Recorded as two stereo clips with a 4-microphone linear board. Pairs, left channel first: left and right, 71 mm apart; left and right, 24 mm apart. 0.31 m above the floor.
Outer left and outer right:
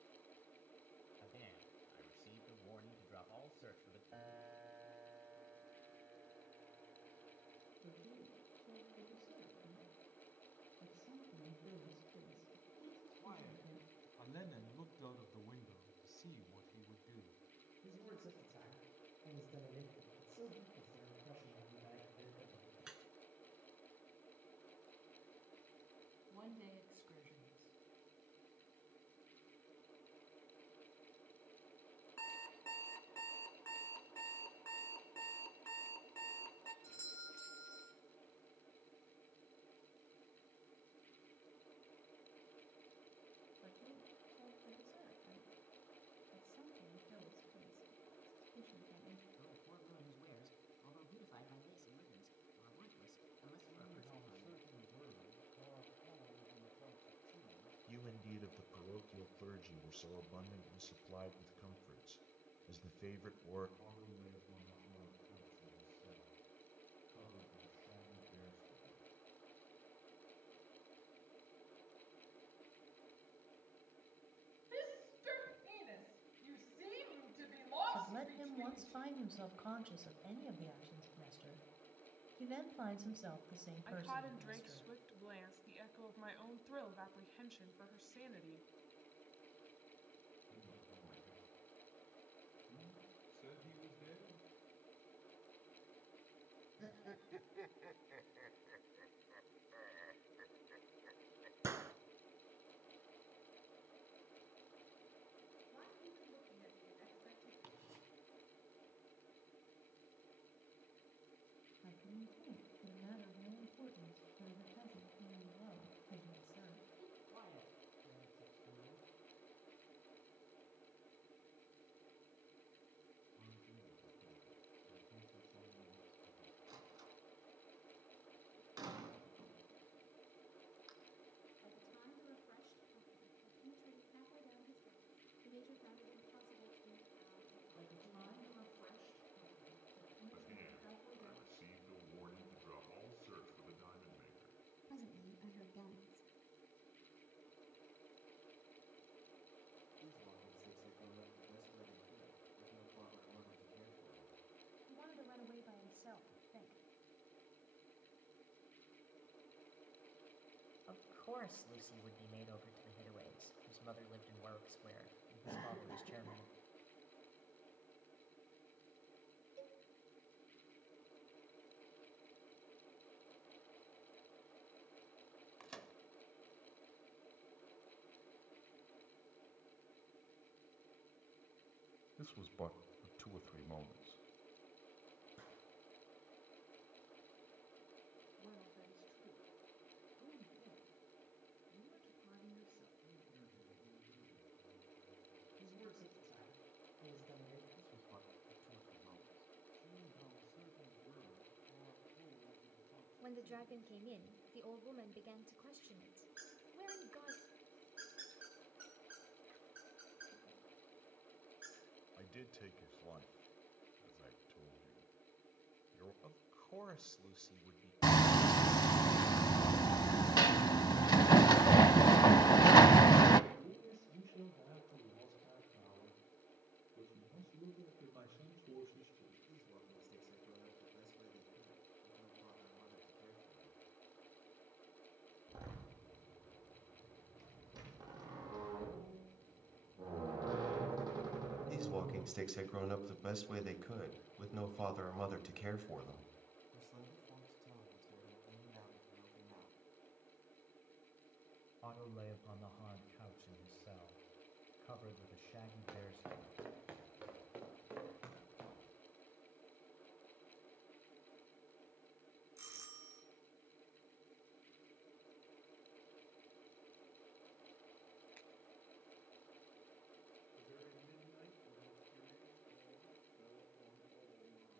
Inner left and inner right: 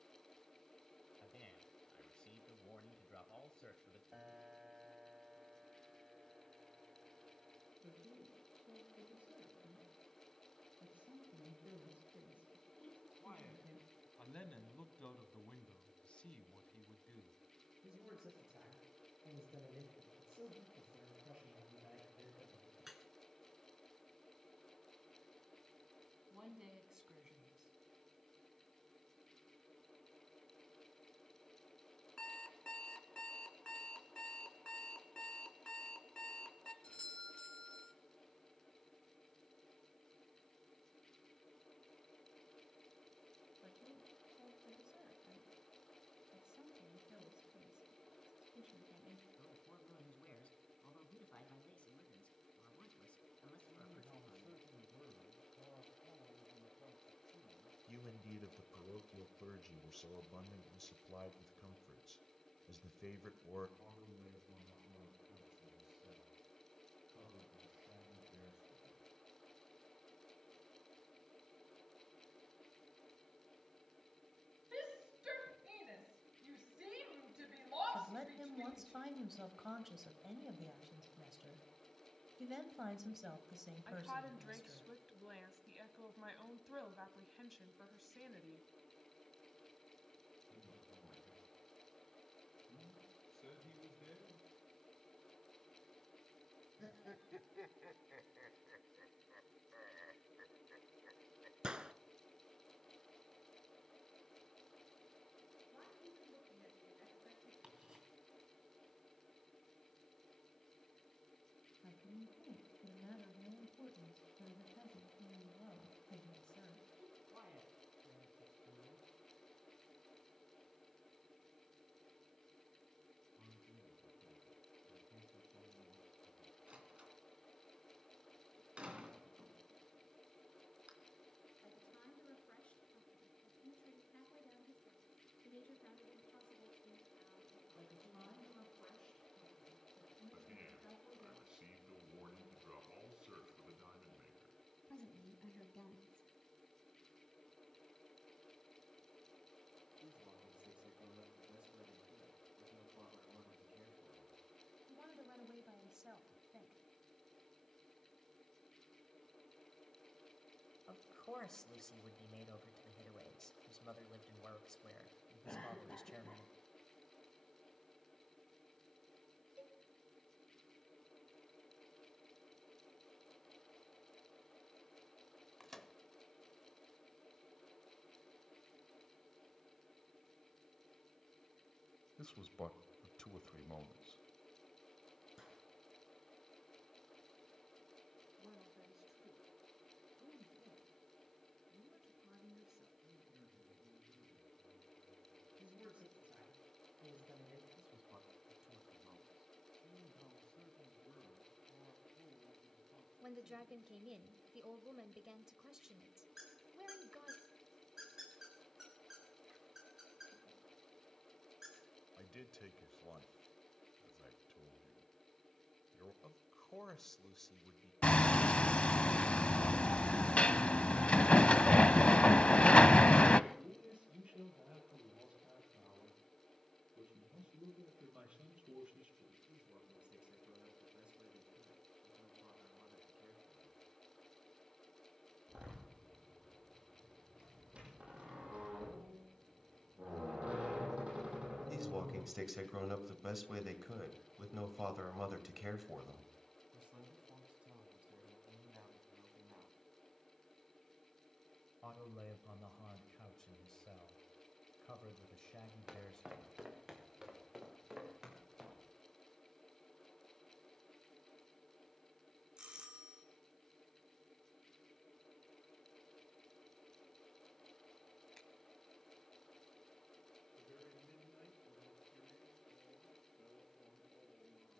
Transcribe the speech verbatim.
Again, I received a warning to drop all search for the... Quiet. Olenin looked out of the window to see what he would do. His words at the time, and his done it anyway, but so deep was their impression of the United Daredevil. One-day excursions. But Luke called for dessert, and at something in Phil's face, a quick suspicion came into it. Though the poor ruined wares, although beautified by lace and ribbons, are worthless unless you are perched upon them. Certain birds carve holes in the trunks of trees. Few indeed of the parochial clergy were so abundantly supplied with comforts as the favorite orator who lay upon the hard couch of his cell, covered with a shaggy bearskin. But let him once find himself conscious of any of the actions of Nestor, he then finds himself the same person. I caught in Drake's swift glance the echo of my own thrill of apprehension for her sanity. Good luck, boy. Who said he was dead? Why are you looking at me in expectation? How can you think it a matter of no importance whether the peasant whom you love had you in search? Keep quiet, Graham said surlily. Arms ready for striking, and attention shining out By the time the refreshed coffee had penetrated halfway down his throat, the Major found it impossible to have a By the time the refreshed coffee had penetrated halfway down... I received a warning to drop all search for the diamond maker. Presently, I heard guns. These walking sticks had grown up the best way they could, with no father or mother to care for them. He wanted to run away by himself, I think. Of course Lucy would be made over to the Hideaways, whose mother lived in Warwick Square, and whose father was chairman of... This was but for two or three moments. Well, that is true. Only think. You are depriving yourself. His energy will go immediately in those directions. His words at the time, and his done it anyway. This was but for two or three moments. Seeing how certain birds carve holes in the trunks. When the dragon came in, the old woman began to question it. Where in God... I did take his life, as I told you. You're... Of course Lucy would be... You shall have the lost half hour, but you must look after my son's horses first. These walking sticks had grown up the best way they could, with no father or mother to care for them. These walking sticks had grown up the best way they could, with no father or mother to care for them. A slender forked tongue inserting in and out of her open mouth. Otto lay upon the hard couch in his cell, covered with a shaggy bearskin. The very midnight of mysterious awe fell upon all minds.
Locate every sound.
1.2 s a man speaking: 40° left (ahead or behind), 1.1 m
4.1 s a piano: 20° right (ahead or behind), 1.6 m
7.8 s a woman speaking: 75° right (ahead or behind), 5.5 m
12.8 s a man speaking: 60° left (ahead or behind), 3 m
14.2 s a man speaking: 55° left (ahead or behind), 1.8 m
17.8 s a man speaking: 35° right (ahead or behind), 5 m
22.8 s dripping: 10° right (ahead or behind), 1.7 m
26.3 s a woman speaking: 25° right (ahead or behind), 3 m
32.2 s an alarm clock: 45° left (ahead or behind), 1.5 m
36.8 s a doorbell: 40° left (ahead or behind), 3 m
43.6 s a woman speaking: 35° right (ahead or behind), 2 m
49.4 s a man speaking: 70° left (ahead or behind), 2.5 m
53.6 s a man speaking: 10° left (ahead or behind), 1.7 m
57.9 s a man speaking: 10° left (ahead or behind), 0.9 m
63.8 s a man speaking: 35° right (ahead or behind), 5 m
74.7 s a shout: 35° right (ahead or behind), 6 m
77.9 s a woman speaking: 15° right (ahead or behind), 1.7 m
83.9 s a woman speaking: centre (ahead or behind), 1.6 m
90.5 s a man speaking: 10° left (ahead or behind), 4.5 m
96.8 s laughter: 5° right (ahead or behind), 0.9 m
101.6 s a gunshot: 40° right (ahead or behind), 0.7 m
105.7 s a woman speaking: 10° left (ahead or behind), 6 m
107.6 s ticking: 40° right (ahead or behind), 3 m
111.8 s a woman speaking: 35° left (ahead or behind), 1.8 m
117.0 s a man speaking: 65° right (ahead or behind), 2.5 m
123.4 s a man speaking: 65° right (ahead or behind), 2.5 m
126.7 s a door slam: 65° right (ahead or behind), 2.5 m
131.6 s a woman speaking: 70° left (ahead or behind), 4 m
137.8 s a woman speaking: 5° left (ahead or behind), 4 m
140.3 s a man speaking: 40° right (ahead or behind), 3 m
144.9 s a woman speaking: 45° left (ahead or behind), 2 m
150.0 s a man speaking: 65° right (ahead or behind), 7 m
154.9 s a woman speaking: 25° right (ahead or behind), 1.9 m
160.9 s a man speaking: 20° left (ahead or behind), 1.4 m
165.4 s a cough: 55° left (ahead or behind), 1.8 m
169.6 s a cowbell: 70° right (ahead or behind), 0.5 m
175.6 s a microwave: 10° left (ahead or behind), 0.7 m
182.2 s a man speaking: 30° left (ahead or behind), 1.0 m
185.4 s a gunshot: 25° right (ahead or behind), 2.5 m
188.4 s a woman speaking: 20° right (ahead or behind), 4 m
193.0 s a man speaking: 15° left (ahead or behind), 6 m
195.6 s a man speaking: 75° right (ahead or behind), 6 m
197.8 s a man speaking: 25° right (ahead or behind), 2.5 m
199.8 s a man speaking: 45° left (ahead or behind), 4 m
203.2 s a woman speaking: 30° right (ahead or behind), 1.0 m
206.4 s a squeak: 20° right (ahead or behind), 4 m
212.2 s a man speaking: 15° left (ahead or behind), 0.8 m
216.2 s a man speaking: 10° left (ahead or behind), 0.9 m
218.0 s hammering: 70° left (ahead or behind), 0.5 m
223.5 s a man speaking: 55° right (ahead or behind), 6 m
229.5 s a man speaking: 55° right (ahead or behind), 4 m
235.5 s a door slam: 70° right (ahead or behind), 9 m
241.7 s a man speaking: 10° right (ahead or behind), 1.8 m
246.7 s a man speaking: 60° right (ahead or behind), 2.5 m
251.8 s a man speaking: 25° left (ahead or behind), 1.3 m
255.9 s footsteps: 25° right (ahead or behind), 2.5 m; by 258.9 s 20° right (ahead or behind), 6.5 m
262.6 s a doorbell: 40° right (ahead or behind), 5 m
268.4 s a finger snap: 25° left (ahead or behind), 2 m
270.6 s a man speaking: 25° left (ahead or behind), 5.5 m